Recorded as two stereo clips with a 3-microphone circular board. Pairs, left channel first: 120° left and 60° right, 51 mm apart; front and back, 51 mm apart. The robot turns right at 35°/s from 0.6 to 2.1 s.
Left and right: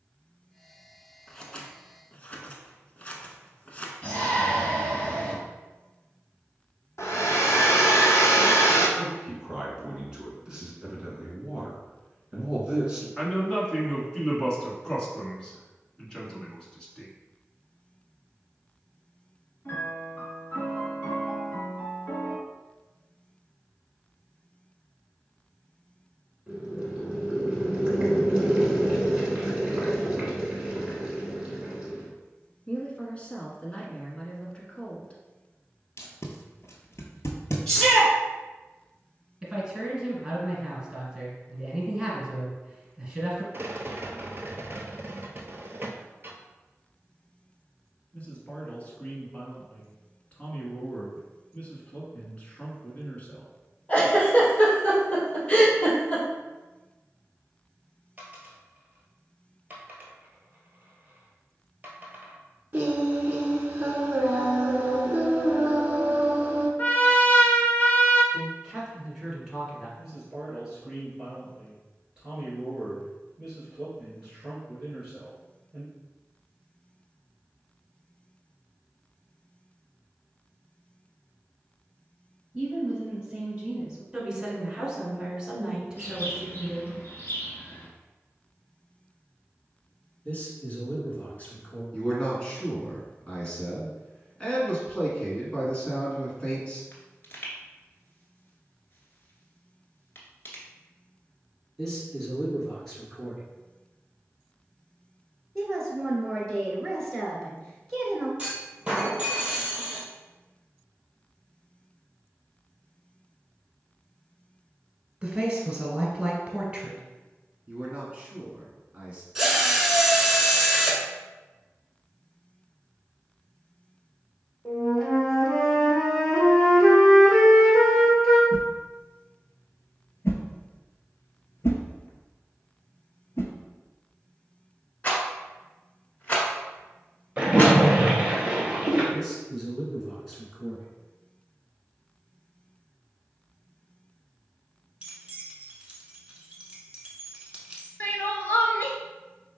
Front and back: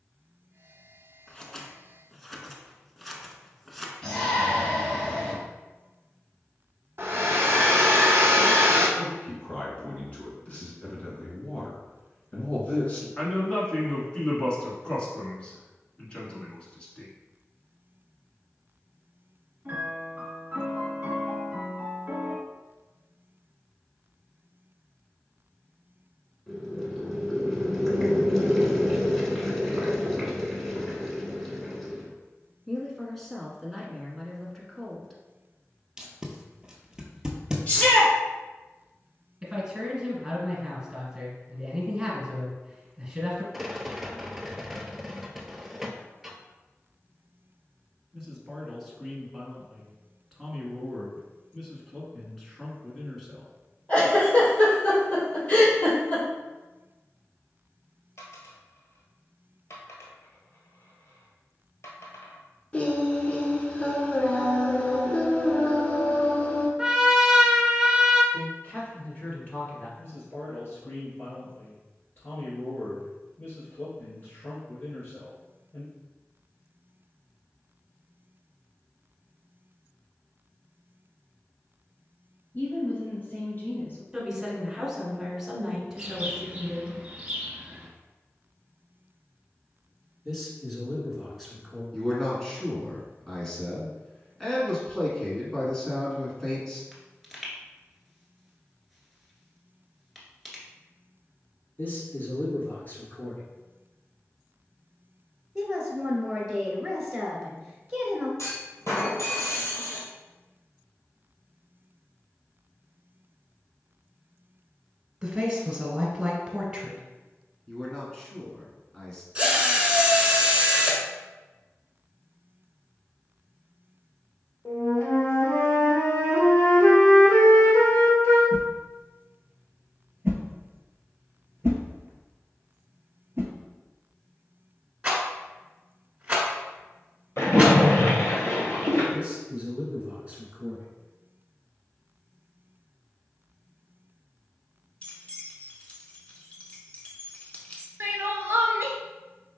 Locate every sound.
1.3 s scissors: 55° left, 0.6 m; by 3.9 s 85° left, 0.6 m
4.0 s a shout: 65° left, 2.0 m
7.0 s a hair dryer: 140° left, 0.9 m
9.0 s a man speaking: 10° right, 1.5 m
13.2 s a man speaking: 50° left, 1.4 m
19.6 s a piano: 160° left, 1.5 m
26.5 s boiling: 90° right, 1.2 m
32.7 s a woman speaking: 85° left, 1.2 m
36.0 s tape being pulled: 105° left, 0.8 m
37.7 s a shout: 40° left, 1.7 m
39.4 s a man speaking: 120° right, 1.8 m
43.5 s a rattle: 95° right, 0.6 m
48.1 s a man speaking: 90° left, 1.3 m
53.9 s a giggle: 55° left, 1.5 m
58.2 s a dropped coin: 5° right, 1.1 m
62.7 s singing: 50° right, 0.7 m
66.8 s a trumpet: 115° left, 0.6 m
68.3 s a man speaking: 15° left, 1.6 m
70.0 s a man speaking: 15° left, 1.8 m
82.5 s a woman speaking: straight ahead, 1.8 m
84.1 s a woman speaking: 110° right, 1.2 m
86.0 s a bird: 120° left, 0.9 m
90.2 s a man speaking: 90° left, 1.3 m
91.9 s a man speaking: 75° left, 1.4 m
96.9 s a pop: 90° left, 1.0 m
101.8 s a man speaking: 35° left, 1.9 m
105.5 s a woman speaking: 155° right, 1.3 m
108.4 s a clunk: 10° left, 1.6 m
115.2 s a woman speaking: 115° right, 1.4 m
117.7 s a man speaking: 65° right, 1.3 m
119.3 s a drill: 135° right, 0.9 m
124.7 s a flute: 30° left, 1.3 m
128.5 s a whoosh: 140° left, 0.7 m
135.0 s a rattle: 140° left, 1.4 m
137.4 s a splash: straight ahead, 1.3 m
139.1 s a man speaking: 160° right, 1.5 m
145.0 s keys jangling: 25° right, 0.9 m
148.0 s crying: 150° left, 0.6 m